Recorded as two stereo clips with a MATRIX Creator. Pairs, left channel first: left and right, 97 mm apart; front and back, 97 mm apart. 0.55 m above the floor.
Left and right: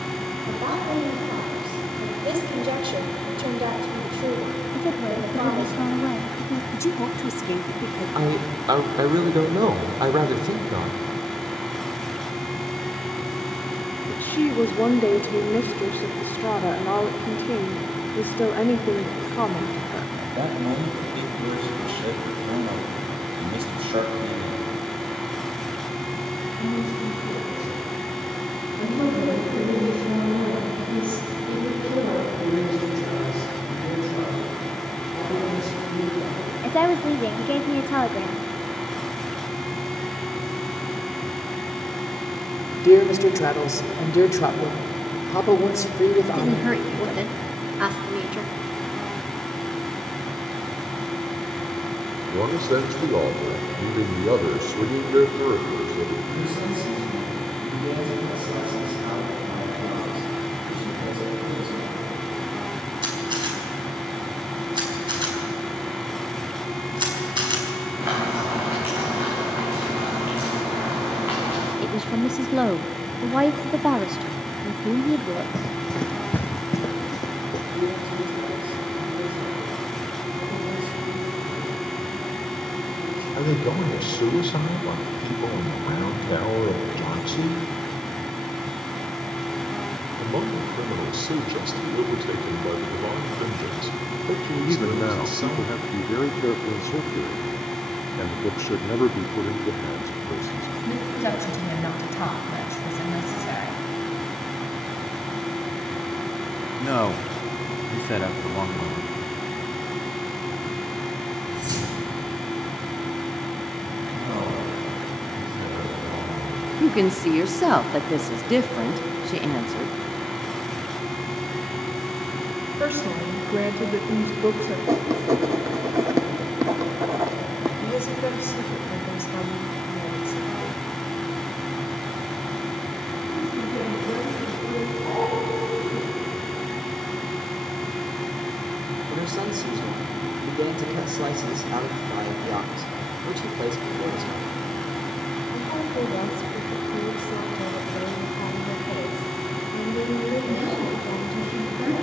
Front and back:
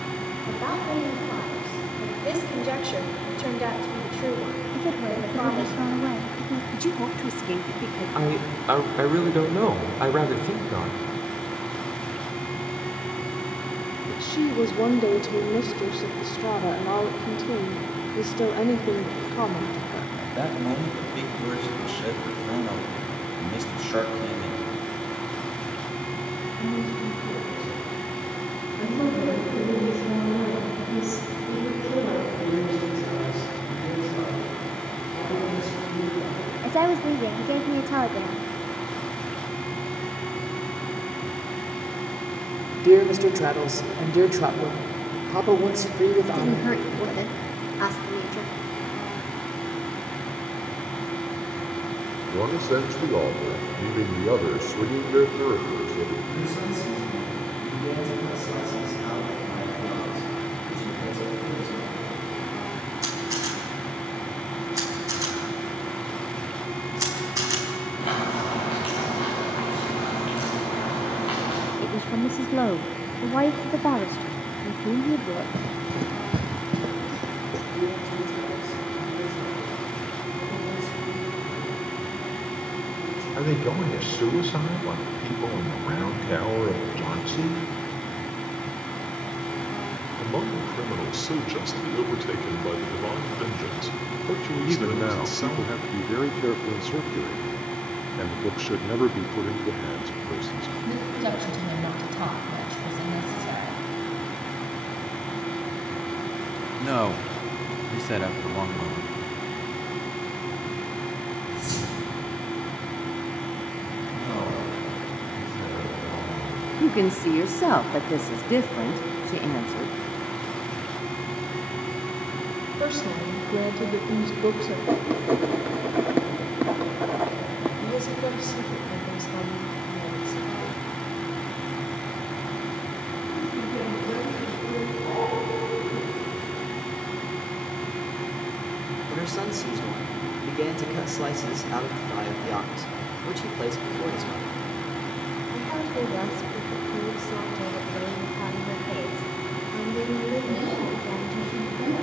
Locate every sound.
0.5 s a woman speaking: 75° right, 3 m
2.2 s a woman speaking: 100° right, 2.5 m
4.7 s a woman speaking: 120° left, 0.9 m
6.7 s a woman speaking: 65° left, 1.1 m
8.2 s a man speaking: 115° right, 1.4 m
14.1 s a woman speaking: 25° left, 1.1 m
20.1 s a man speaking: 95° right, 3 m
26.6 s a woman speaking: 35° left, 7 m
28.9 s a woman speaking: 60° right, 9.5 m
32.4 s a man speaking: straight ahead, 10 m
36.6 s a woman speaking: 150° left, 0.8 m
42.8 s a man speaking: 135° left, 1.4 m
46.2 s a woman speaking: 25° right, 1.4 m
52.3 s a man speaking: 130° right, 1.4 m
56.3 s a man speaking: 60° right, 8 m
63.0 s a camera shutter: 125° right, 5.5 m
68.0 s frying: 25° right, 9 m
71.8 s a woman speaking: 20° right, 0.7 m
75.5 s running footsteps: 175° right, 1.5 m; by 77.6 s 130° left, 2 m
77.7 s a man speaking: 120° right, 5.5 m
83.4 s a man speaking: 75° left, 2 m
90.2 s a man speaking: 95° right, 1.6 m
94.7 s a man speaking: 85° left, 0.7 m
100.8 s a woman speaking: 150° left, 2.5 m
106.8 s a man speaking: 100° left, 0.8 m
111.5 s a whoosh: 135° right, 4.5 m
114.1 s a man speaking: 50° right, 4 m
116.8 s a woman speaking: straight ahead, 0.7 m
122.8 s a woman speaking: 155° right, 1.9 m
124.9 s writing: 120° right, 1.5 m
127.8 s a woman speaking: 25° left, 2.5 m
133.3 s a woman speaking: 15° left, 5 m
139.1 s a man speaking: 95° right, 1.8 m
145.5 s a woman speaking: 85° left, 2.5 m
150.5 s a woman speaking: 155° right, 9 m